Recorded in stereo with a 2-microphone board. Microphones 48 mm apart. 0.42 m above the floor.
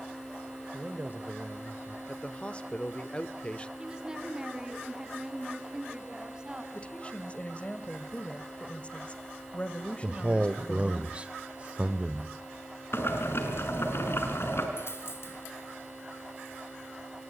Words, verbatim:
Window of the room. At the hospital, the outpatient... He was never married and had no married kindred but ourselves. The teachings and example of Buddha, for instance, revolutionized... The hall glows, thundering.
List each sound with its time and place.
0.7 s a man speaking: 40° right (ahead or behind), 1.3 m
2.1 s a man speaking: 25° left (ahead or behind), 1.1 m
3.8 s a woman speaking: 15° right (ahead or behind), 4 m
6.7 s a woman speaking: 25° left (ahead or behind), 1.7 m
10.0 s a man speaking: 25° right (ahead or behind), 1.2 m
12.9 s boiling: 55° left (ahead or behind), 5.5 m
14.8 s a dropped coin: 60° left (ahead or behind), 2.5 m